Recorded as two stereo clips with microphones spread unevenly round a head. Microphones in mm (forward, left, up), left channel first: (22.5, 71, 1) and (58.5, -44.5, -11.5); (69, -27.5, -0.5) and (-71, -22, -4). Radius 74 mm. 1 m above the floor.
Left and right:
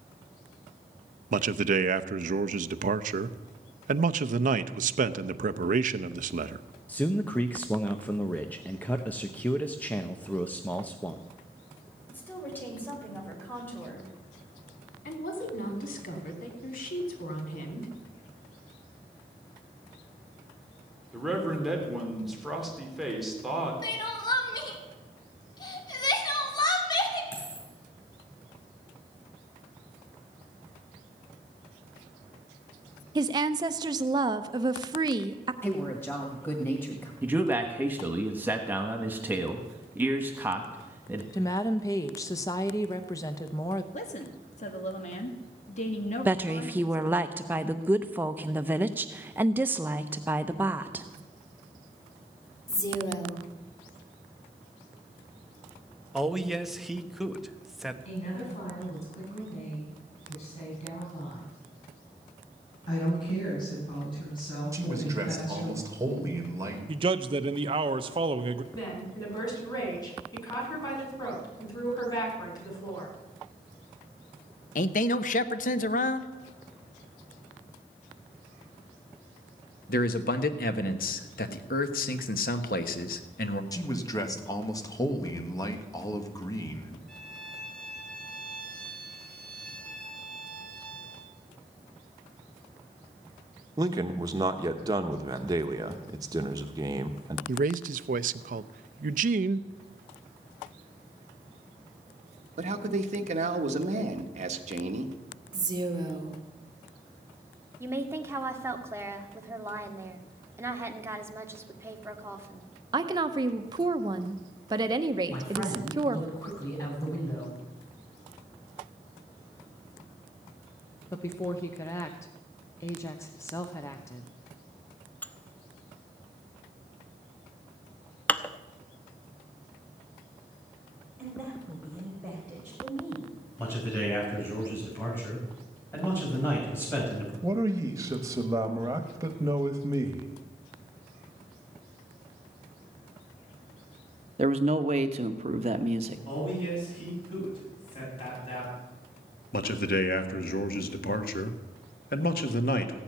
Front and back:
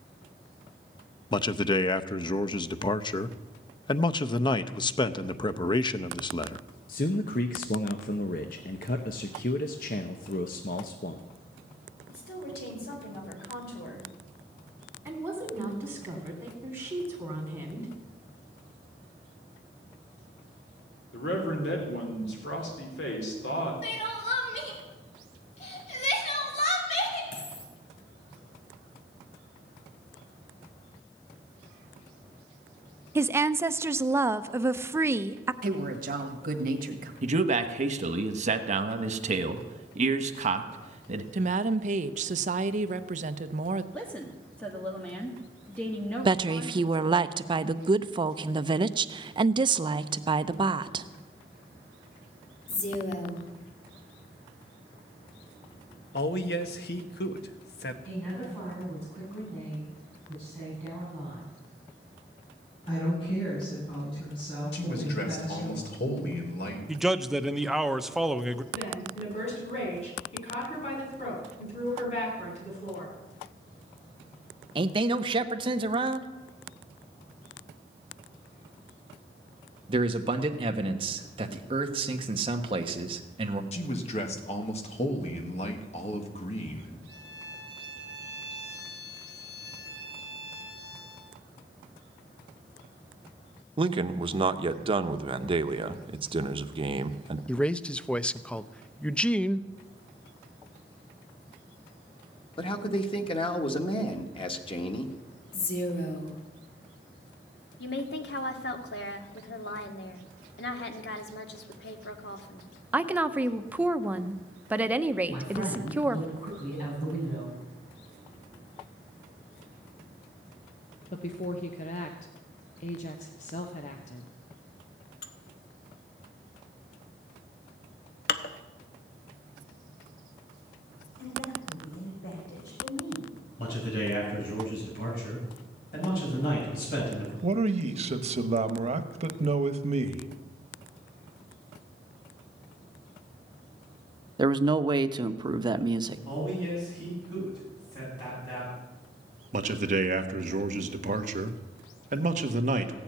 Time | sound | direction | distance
1.3 | a man speaking | 60° right | 0.7 m
6.9 | a man speaking | 30° left | 0.8 m
12.1 | a woman speaking | 30° left | 5.5 m
15.1 | a woman speaking | 100° left | 3.5 m
21.1 | a man speaking | 15° left | 3.5 m
23.8 | crying | 50° left | 2.5 m
27.3 | a dropped coin | 40° left | 5.5 m
33.1 | a woman speaking | 115° right | 0.6 m
35.6 | a woman speaking | 175° right | 1.6 m
37.2 | a man speaking | 150° right | 1.3 m
41.3 | a woman speaking | 175° left | 0.7 m
43.9 | a woman speaking | 80° left | 2 m
46.2 | a woman speaking | 140° right | 0.6 m
52.7 | a woman speaking | 45° left | 2.5 m
56.1 | a man speaking | 15° left | 1.3 m
58.0 | a woman speaking | 70° left | 8.5 m
62.9 | a woman speaking | 55° left | 8.5 m
64.7 | a man speaking | 5° right | 3.5 m
66.9 | a man speaking | 95° right | 0.7 m
68.7 | a woman speaking | 50° left | 8 m
74.8 | a man speaking | 125° left | 0.8 m
79.9 | a man speaking | 120° left | 1.2 m
83.7 | a man speaking | 45° left | 1.7 m
87.1 | a violin | 25° left | 7 m
93.8 | a man speaking | 135° right | 0.8 m
97.5 | a man speaking | 85° right | 0.5 m
102.6 | a man speaking | 55° right | 1.5 m
105.5 | a woman speaking | 20° right | 3 m
107.8 | a woman speaking | 5° right | 1.9 m
112.9 | a woman speaking | 110° right | 0.8 m
115.3 | a man speaking | 40° left | 8.5 m
121.1 | a woman speaking | 40° left | 0.9 m
125.2 | dishes clattering | 30° left | 0.8 m
131.2 | a woman speaking | 15° left | 4.5 m
133.6 | a man speaking | 35° left | 5 m
137.4 | a man speaking | 140° right | 1.1 m
144.4 | a man speaking | 120° right | 0.7 m
146.2 | a man speaking | 65° left | 7.5 m
149.5 | a man speaking | 135° left | 1.2 m